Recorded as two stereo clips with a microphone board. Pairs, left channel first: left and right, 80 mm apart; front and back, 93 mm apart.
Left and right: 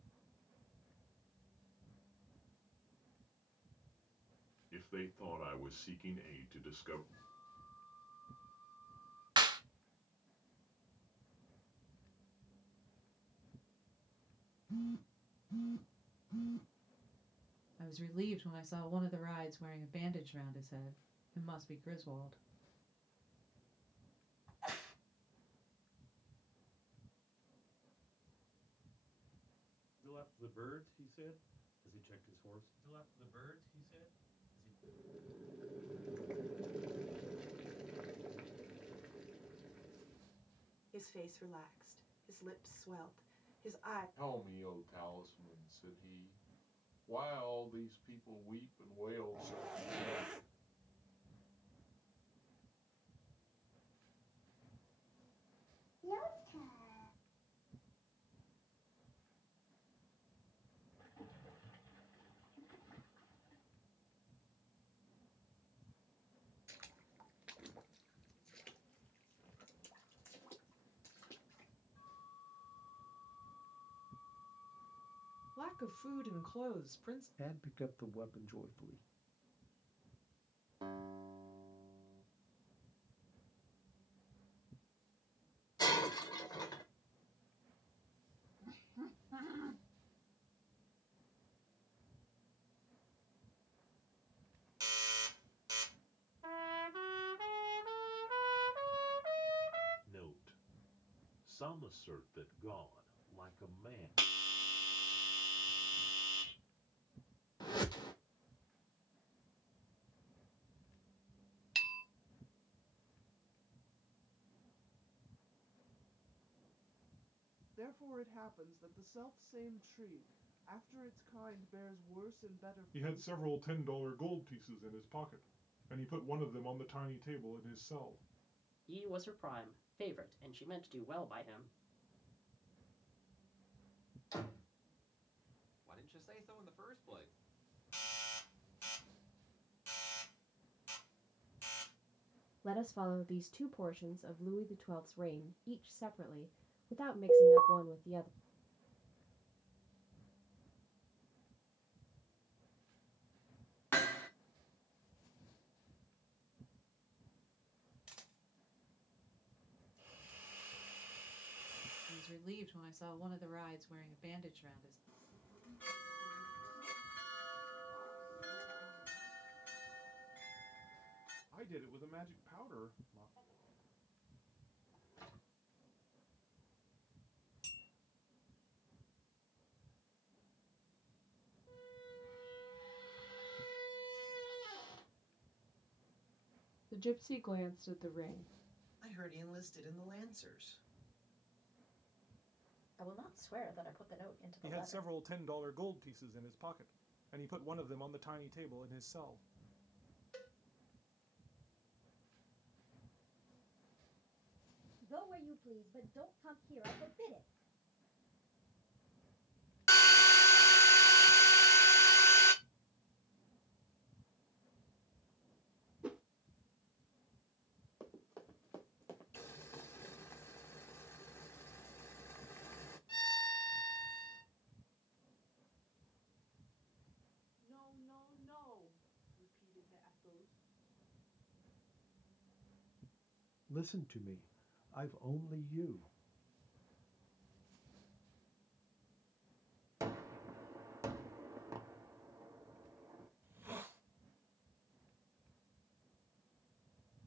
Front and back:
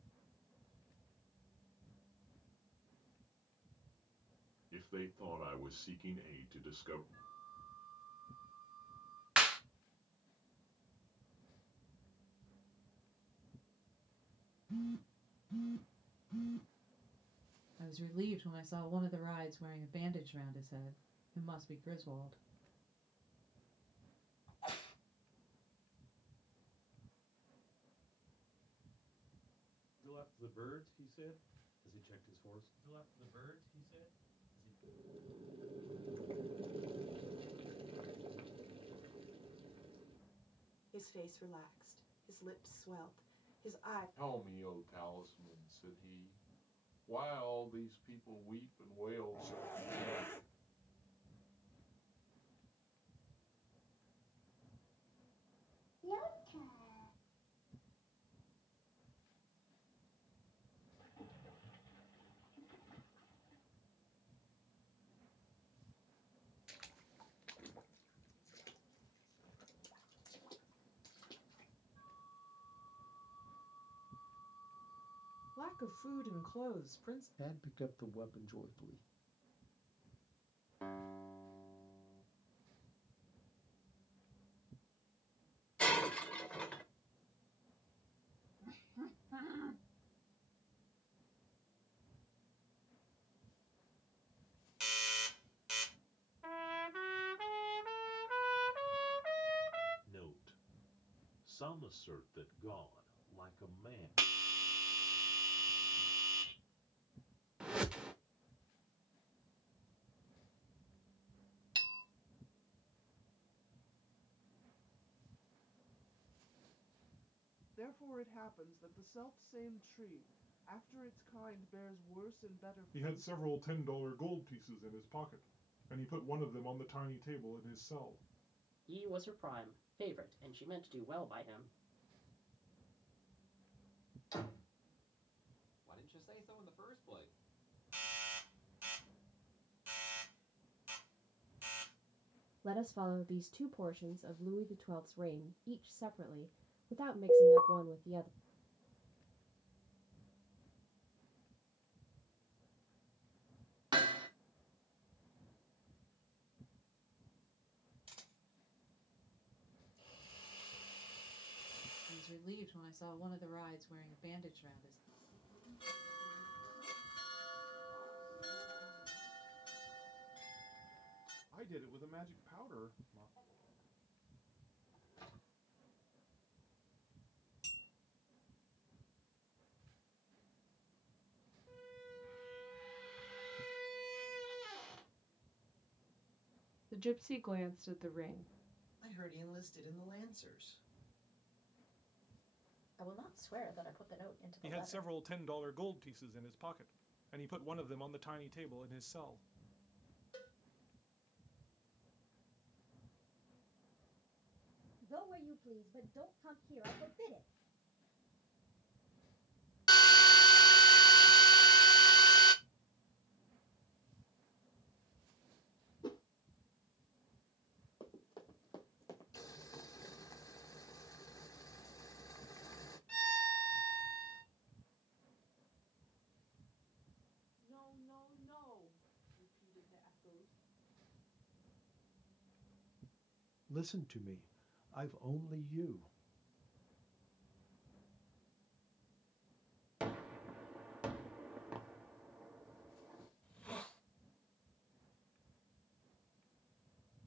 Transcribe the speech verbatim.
If they thought I was seeking aid to discover... I was relieved when I saw one of the rides wearing a bandage around his head. It must be Griswold. Go after the birds, he said, as he checked his horse. Go after the birds, he said, as he... His face relaxed. His lips swelled. His eye... Tell me, O talisman, said he, why all these people weep and wail so... Lack of food and clothes, Prince... Dad picked up the weapon joyfully. Note, some assert that God, like a man... Therefore it happens that the self-same tree, after its kind, bears worse and better... He had several ten-dollar gold pieces in his pocket, and he put one of them on the tiny table in his cell. He was her prime favorite, and she meant to do well by him. Why didn't you say so in the first place? Let us follow these two portions of Louis the twelfth's reign, each separately, without mixing up one with the other. I was relieved when I saw one of the rides wearing a bandage around his... I did it with a magic powder. The gypsy glanced at the ring. I heard he enlisted in the Lancers. I will not swear that I put the note into the He letter. Had several ten-dollar gold pieces in his pocket, and he put one of them on the tiny table in his cell. Go where you please, but don't come here. I forbid it. No, no, no, repeated the echoes. Listen to me. I've only you.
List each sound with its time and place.
4.7 s a man speaking: 165° left, 1.4 m
7.1 s a flute: 155° right, 1.5 m
9.4 s a clap: 105° right, 0.8 m
14.7 s a phone buzzing: 80° left, 1.2 m
17.8 s a woman speaking: straight behind, 0.8 m
24.5 s a crack: 5° right, 1.8 m
30.0 s a man speaking: 30° left, 1.5 m
32.8 s a man speaking: 170° left, 1.9 m
34.8 s boiling: 170° right, 0.6 m
40.9 s a woman speaking: 15° left, 2.5 m
44.2 s a man speaking: 55° left, 2.5 m
49.3 s a zipper: 25° right, 0.6 m
56.0 s a child speaking: 35° left, 1.1 m
61.0 s a splash: 45° left, 2.5 m
66.7 s footsteps: 105° right, 0.9 m; by 71.7 s 35° left, 2 m
72.0 s a flute: 10° left, 2.5 m
75.6 s a woman speaking: 10° left, 1.1 m
77.4 s a man speaking: 30° left, 0.7 m
80.8 s a guitar: 75° right, 0.6 m
85.8 s breaking glass: 75° left, 0.7 m
88.6 s laughter: 130° right, 1.2 m
94.8 s a doorbell: 100° right, 1.1 m
96.4 s a trumpet: 105° right, 1.0 m
100.1 s a man speaking: 30° left, 2.5 m
104.2 s a bell: 125° right, 1.2 m
107.6 s a whoosh: 100° left, 0.7 m
111.8 s a bell: straight behind, 0.8 m
117.8 s a woman speaking: 60° right, 0.6 m
122.9 s a man speaking: 25° left, 0.9 m
128.9 s a woman speaking: 175° left, 1.5 m
134.3 s a door slam: 45° left, 1.5 m
135.9 s a man speaking: 5° left, 1.4 m
137.9 s a doorbell: 130° left, 1.8 m
142.6 s a woman speaking: 165° left, 0.5 m
147.3 s an alarm: 175° left, 1.2 m
153.9 s hammering: 150° left, 1.1 m
158.1 s a camera shutter: 170° right, 1.5 m
160.0 s a hiss: 20° right, 1.1 m
162.1 s a woman speaking: 10° right, 1.3 m
165.1 s a chime: 20° left, 1.9 m
171.5 s a man speaking: 150° right, 0.7 m
173.4 s a drawer: 45° left, 2.5 m
177.6 s a clink: 50° left, 1.7 m
181.7 s a squeak: 80° left, 0.8 m
186.9 s a woman speaking: 100° left, 0.8 m
189.0 s a man speaking: 10° left, 2.5 m
193.0 s a woman speaking: 45° left, 2.5 m
194.6 s a man speaking: 90° right, 0.5 m
200.3 s a cowbell: 5° left, 1.5 m
205.0 s a woman speaking: 145° right, 0.7 m
206.8 s a gunshot: 40° left, 0.9 m
209.9 s a drill: 35° left, 0.6 m
216.0 s a whoosh: 15° right, 0.6 m
218.0 s running footsteps: 10° left, 2 m; by 219.2 s 40° left, 1.2 m
219.3 s boiling: 40° left, 0.5 m
223.1 s a violin: 75° left, 1.4 m
227.6 s a woman speaking: 20° left, 2.5 m
233.7 s a man speaking: 85° left, 0.5 m
240.0 s a gunshot: 110° right, 0.9 m
243.4 s a hiss: 65° right, 0.6 m